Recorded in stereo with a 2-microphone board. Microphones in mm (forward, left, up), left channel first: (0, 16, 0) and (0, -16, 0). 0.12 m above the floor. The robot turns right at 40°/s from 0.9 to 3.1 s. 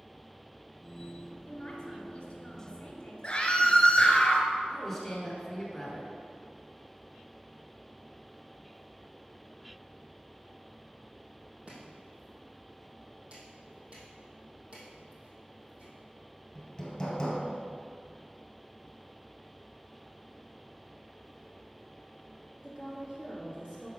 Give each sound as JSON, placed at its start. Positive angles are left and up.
{"t": 1.5, "sound": "a man speaking", "side_deg": 20, "distance_m": 1.6}
{"t": 3.2, "sound": "a scream", "side_deg": 30, "distance_m": 1.4}
{"t": 4.7, "sound": "a woman speaking", "side_deg": 10, "distance_m": 1.7}
{"t": 11.7, "sound": "chopping", "side_deg": -40, "distance_m": 2.0}
{"t": 16.6, "sound": "hammering", "side_deg": 15, "distance_m": 1.7}
{"t": 22.6, "sound": "a woman speaking", "side_deg": -30, "distance_m": 2.5}